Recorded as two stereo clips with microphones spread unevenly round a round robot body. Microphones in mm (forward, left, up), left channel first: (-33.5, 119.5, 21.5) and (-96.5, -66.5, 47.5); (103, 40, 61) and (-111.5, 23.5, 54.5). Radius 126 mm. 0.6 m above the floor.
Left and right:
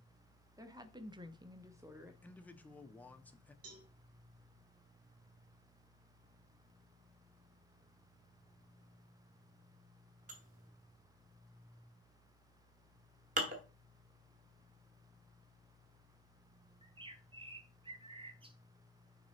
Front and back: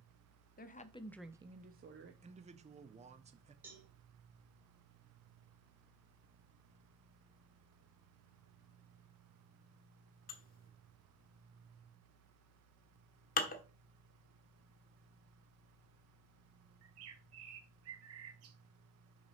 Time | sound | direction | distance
0.6 | a woman speaking | 30° right | 1.0 m
2.2 | a man speaking | 140° left | 0.9 m
3.6 | a cowbell | 95° right | 3 m
10.3 | dishes clattering | 50° right | 1.2 m
16.8 | a bird | 175° right | 1.4 m